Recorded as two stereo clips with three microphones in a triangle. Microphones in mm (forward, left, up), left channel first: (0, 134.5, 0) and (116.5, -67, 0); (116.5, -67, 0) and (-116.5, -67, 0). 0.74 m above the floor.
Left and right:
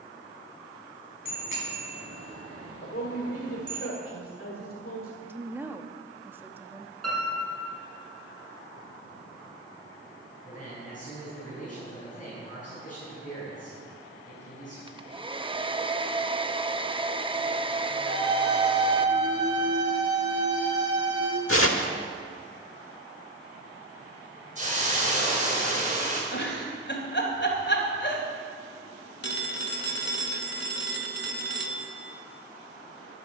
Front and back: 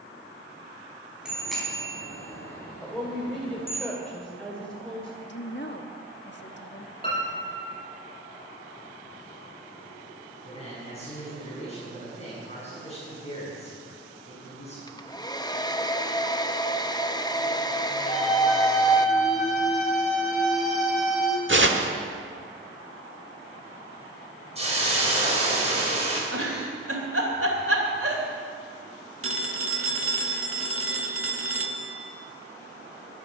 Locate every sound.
1.2 s a bicycle bell: 95° right, 4 m; by 3.8 s 65° right, 4.5 m
2.8 s a woman speaking: 85° left, 2.5 m
5.2 s a woman speaking: 20° left, 1.1 m
7.0 s a piano: 70° right, 6 m
10.4 s a man speaking: 60° left, 6.5 m
14.9 s a hair dryer: 45° right, 0.6 m
18.1 s a scream: 60° right, 2 m
21.5 s tearing paper: 145° left, 1.2 m
24.6 s a hiss: 115° right, 4.5 m
26.3 s a giggle: 160° left, 2.5 m
29.2 s a phone ringing: 160° left, 1.2 m